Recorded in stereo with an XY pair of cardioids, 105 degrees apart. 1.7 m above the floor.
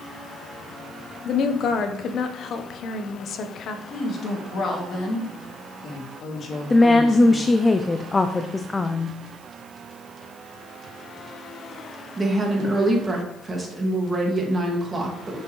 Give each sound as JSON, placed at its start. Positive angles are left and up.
{"t": 1.2, "sound": "a woman speaking", "azimuth_deg": 60, "distance_m": 1.1}
{"t": 3.9, "sound": "a woman speaking", "azimuth_deg": 45, "distance_m": 2.5}
{"t": 6.7, "sound": "a woman speaking", "azimuth_deg": 20, "distance_m": 0.6}
{"t": 12.2, "sound": "a woman speaking", "azimuth_deg": -30, "distance_m": 2.0}